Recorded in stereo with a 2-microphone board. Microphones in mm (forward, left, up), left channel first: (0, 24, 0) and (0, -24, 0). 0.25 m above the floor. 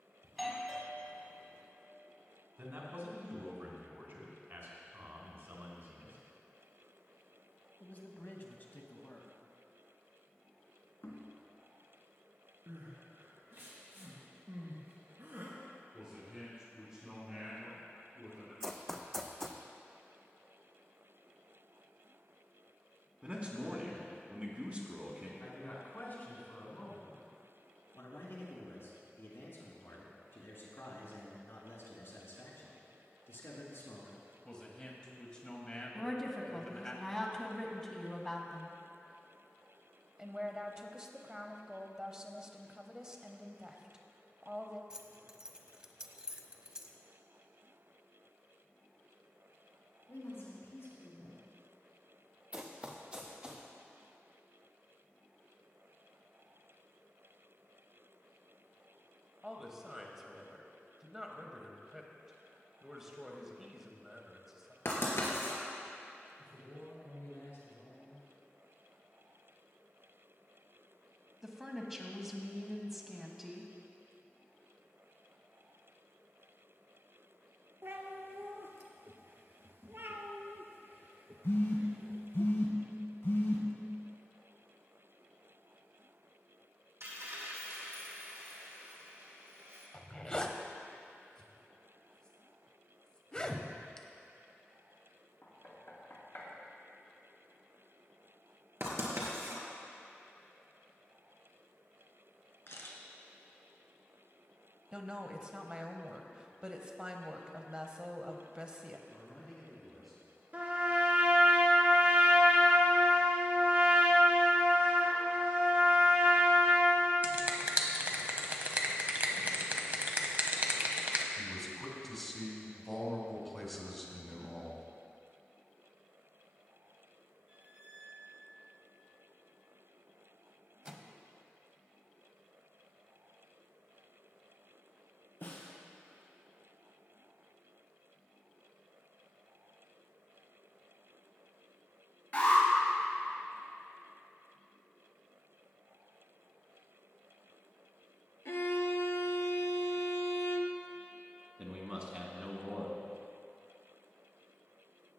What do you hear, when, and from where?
0.2 s a doorbell: centre (ahead or behind), 2.0 m
2.6 s a man speaking: 55° right (ahead or behind), 2.5 m
7.8 s a man speaking: 45° left (ahead or behind), 1.5 m
11.0 s knocking: 55° left (ahead or behind), 2 m
12.7 s crying: 55° right (ahead or behind), 2.5 m
15.9 s a man speaking: 20° right (ahead or behind), 4.5 m
18.6 s running footsteps: 5° left (ahead or behind), 1.0 m
23.2 s a man speaking: 30° right (ahead or behind), 2 m
25.4 s a man speaking: 45° left (ahead or behind), 3 m
27.9 s a man speaking: 65° left (ahead or behind), 2.5 m
34.5 s a man speaking: 20° left (ahead or behind), 1.4 m
35.9 s a woman speaking: 10° left (ahead or behind), 1.7 m
40.2 s a woman speaking: 15° right (ahead or behind), 0.9 m
44.9 s keys jangling: 15° right (ahead or behind), 0.8 m
50.1 s a woman speaking: 70° left (ahead or behind), 5 m
52.5 s running footsteps: 25° right (ahead or behind), 1.2 m; by 53.6 s 20° right (ahead or behind), 2.5 m
59.4 s a woman speaking: 10° right (ahead or behind), 1.2 m
64.8 s writing: 65° left (ahead or behind), 2.5 m
66.4 s a man speaking: 70° left (ahead or behind), 4 m
71.4 s a woman speaking: 10° right (ahead or behind), 1.5 m
77.8 s a cat meowing: 60° right (ahead or behind), 1.0 m
81.4 s a phone buzzing: 60° left (ahead or behind), 1.7 m
87.0 s a dropped coin: 75° right (ahead or behind), 4 m
89.9 s a zipper: 20° left (ahead or behind), 0.8 m
95.4 s knocking: 55° left (ahead or behind), 2 m
98.8 s writing: 70° right (ahead or behind), 2.5 m
102.7 s a camera shutter: 70° left (ahead or behind), 1.5 m
104.9 s a woman speaking: 20° right (ahead or behind), 1.0 m
109.1 s a man speaking: centre (ahead or behind), 4 m
110.5 s a trumpet: 40° right (ahead or behind), 3 m
117.2 s a finger snap: 40° right (ahead or behind), 1.1 m
121.4 s a man speaking: 5° left (ahead or behind), 2 m
127.5 s a squeak: 25° right (ahead or behind), 1.8 m
130.8 s a microwave: 20° right (ahead or behind), 0.8 m
135.4 s a snare drum: 50° left (ahead or behind), 2.5 m
142.3 s an alarm: 35° left (ahead or behind), 3 m
148.4 s a violin: 70° left (ahead or behind), 0.9 m
151.6 s a man speaking: 25° right (ahead or behind), 2 m